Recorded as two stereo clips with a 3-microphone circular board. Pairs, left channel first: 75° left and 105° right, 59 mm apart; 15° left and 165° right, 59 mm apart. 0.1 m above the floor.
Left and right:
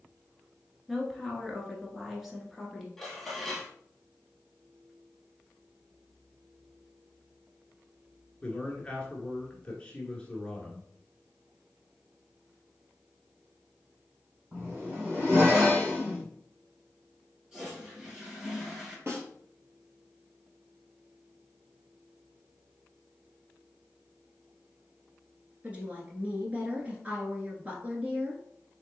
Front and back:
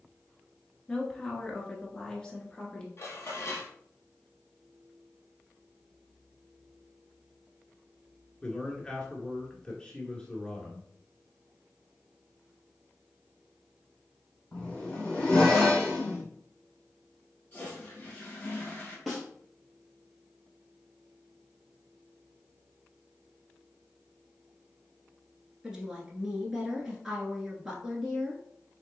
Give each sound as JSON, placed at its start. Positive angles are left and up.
{"t": 0.9, "sound": "a woman speaking", "azimuth_deg": -20, "distance_m": 1.1}
{"t": 3.0, "sound": "dishes clattering", "azimuth_deg": -15, "distance_m": 1.5}
{"t": 8.4, "sound": "a man speaking", "azimuth_deg": 45, "distance_m": 1.3}
{"t": 14.5, "sound": "a zipper", "azimuth_deg": -50, "distance_m": 2.5}
{"t": 17.5, "sound": "a toilet flushing", "azimuth_deg": -30, "distance_m": 2.5}
{"t": 19.1, "sound": "a snare drum", "azimuth_deg": -70, "distance_m": 1.8}
{"t": 25.6, "sound": "a woman speaking", "azimuth_deg": -95, "distance_m": 1.2}